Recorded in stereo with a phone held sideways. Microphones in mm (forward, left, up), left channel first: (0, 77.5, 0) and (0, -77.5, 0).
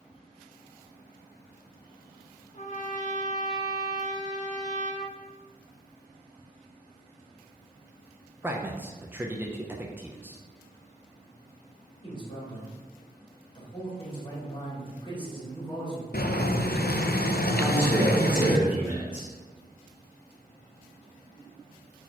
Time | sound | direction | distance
2.5 | a trumpet | 45° left (ahead or behind) | 1.2 m
8.4 | a man speaking | 15° right (ahead or behind) | 0.6 m
12.0 | a man speaking | 30° left (ahead or behind) | 3 m
16.1 | boiling | 70° left (ahead or behind) | 0.5 m
17.6 | a man speaking | 5° right (ahead or behind) | 1.8 m